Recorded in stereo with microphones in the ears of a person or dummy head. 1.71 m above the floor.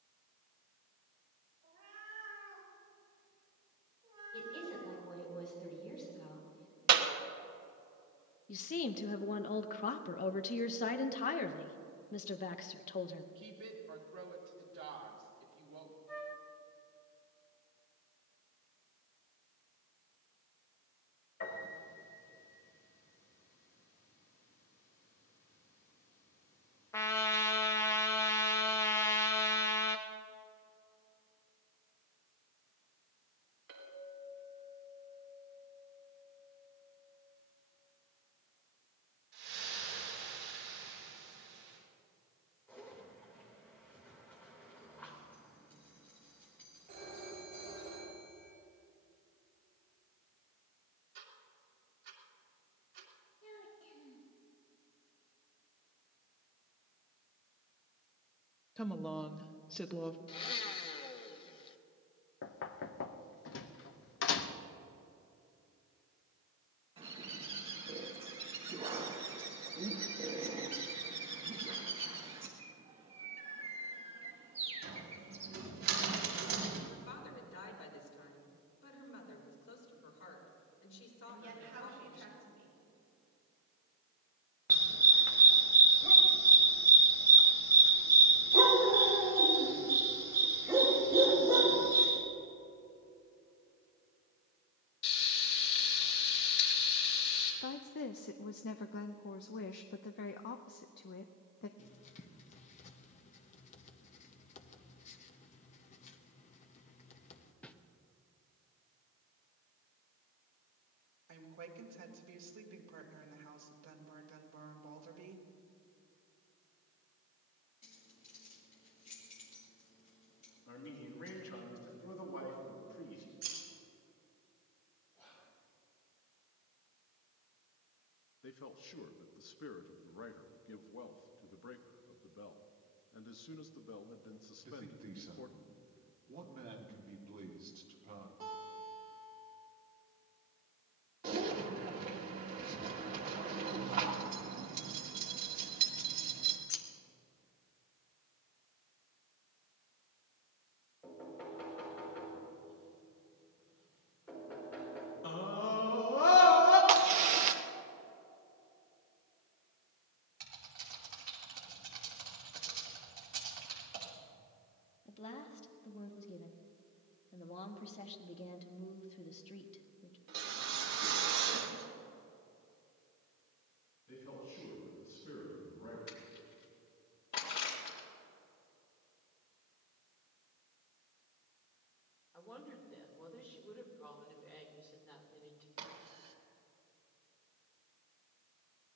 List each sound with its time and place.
1.6 s a cat meowing: 50° right (ahead or behind), 6 m; by 5.1 s 15° right (ahead or behind), 6 m
4.3 s a woman speaking: 25° left (ahead or behind), 6 m
6.9 s a clap: 60° right (ahead or behind), 1.5 m
8.5 s a woman speaking: 45° left (ahead or behind), 0.7 m
13.3 s a woman speaking: 70° right (ahead or behind), 2.5 m
16.1 s a flute: 5° left (ahead or behind), 3.5 m
21.4 s a piano: 55° left (ahead or behind), 3.5 m
26.9 s a trumpet: 15° left (ahead or behind), 0.6 m
33.7 s a clink: 75° right (ahead or behind), 5 m
39.3 s a splash: 80° right, 6.5 m
42.7 s a zipper: 10° left (ahead or behind), 3 m
46.9 s a phone ringing: 45° right (ahead or behind), 7 m
51.1 s ticking: 70° right (ahead or behind), 3 m
53.4 s a child speaking: 45° left (ahead or behind), 3 m
58.8 s a woman speaking: 5° left (ahead or behind), 1.0 m
60.3 s a blender: 30° left (ahead or behind), 0.9 m
62.4 s knocking: 75° left (ahead or behind), 0.8 m
67.0 s a bird: 25° right (ahead or behind), 1.6 m
72.6 s a bird: 30° right (ahead or behind), 1.1 m
74.8 s a cupboard door: 80° right, 5 m
76.9 s a woman speaking: 75° left (ahead or behind), 4 m
81.3 s a woman speaking: 70° right (ahead or behind), 5.5 m
84.7 s a dog barking: 15° right (ahead or behind), 3 m
95.0 s frying: 75° left (ahead or behind), 4.5 m
97.6 s a woman speaking: 60° left (ahead or behind), 0.6 m
101.8 s writing: 40° left (ahead or behind), 1.0 m
107.6 s a whoosh: 5° left (ahead or behind), 0.8 m
111.3 s a woman speaking: 80° right, 2.5 m
117.8 s keys jangling: 45° left (ahead or behind), 2.5 m
120.7 s a man speaking: 80° left, 2.5 m
123.4 s scissors: 65° right (ahead or behind), 6 m
125.1 s whispering: 15° left (ahead or behind), 5.5 m
128.4 s a man speaking: 75° left (ahead or behind), 1.0 m
134.6 s a man speaking: 40° right (ahead or behind), 1.8 m
138.4 s a guitar: 40° right (ahead or behind), 3 m
141.2 s a zipper: 50° right (ahead or behind), 2 m
146.7 s scissors: 60° left (ahead or behind), 0.7 m
151.0 s knocking: 10° left (ahead or behind), 5.5 m
155.2 s a scream: 70° left (ahead or behind), 2.5 m
156.9 s a crack: 45° right (ahead or behind), 1.0 m
160.4 s typing on a keyboard: 40° right (ahead or behind), 2.5 m
165.1 s a woman speaking: 35° left (ahead or behind), 1.4 m
170.3 s a whoosh: 70° right (ahead or behind), 1.6 m
174.1 s a man speaking: 45° left (ahead or behind), 6 m
176.1 s crushing: 65° left (ahead or behind), 3.5 m
182.3 s a woman speaking: 10° left (ahead or behind), 3 m
185.8 s a crack: 40° right (ahead or behind), 2 m